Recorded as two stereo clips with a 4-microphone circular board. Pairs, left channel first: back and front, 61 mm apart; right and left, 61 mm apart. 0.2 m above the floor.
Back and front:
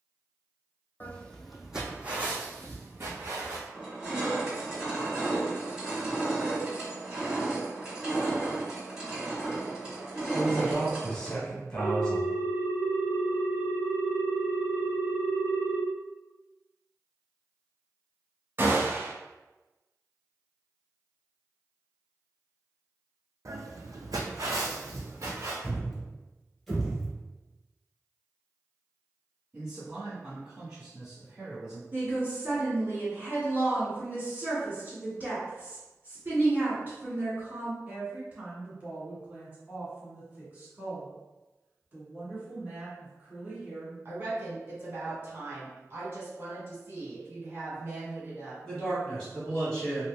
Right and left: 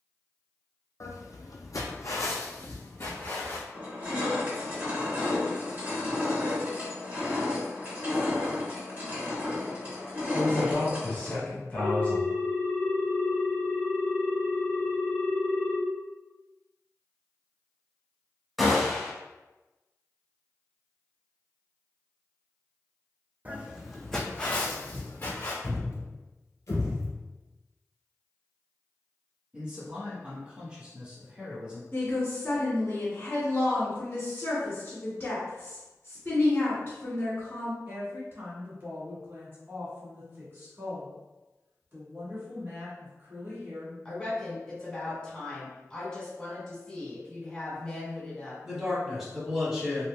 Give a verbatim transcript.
seven thousand. In sublime unconsciousness of heroism, they go suddenly and headlong from the surface to the depths, spinning out from their calm. Every time the ball would glance off from the thick skull, the wonderful mat of curly hair. I reckon it's about time. I just wanted to see if you'd have manhooded up. The darkness, the bloodshed,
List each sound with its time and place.
1.0 s footsteps: 120° right, 0.5 m; by 3.6 s 45° right, 1.4 m
3.7 s crushing: 65° left, 1.9 m
10.3 s a man speaking: 120° right, 1.5 m
11.8 s a ringtone: 25° right, 1.2 m
18.6 s a gunshot: 5° right, 0.7 m
23.4 s footsteps: 30° left, 0.5 m; by 25.5 s 40° right, 1.3 m
25.6 s a thud: 95° right, 1.0 m
29.5 s a man speaking: 50° left, 1.2 m
31.9 s a woman speaking: 45° right, 2.0 m
37.9 s a woman speaking: 60° left, 1.8 m
44.0 s a woman speaking: 20° right, 1.5 m
48.6 s a man speaking: 140° left, 1.0 m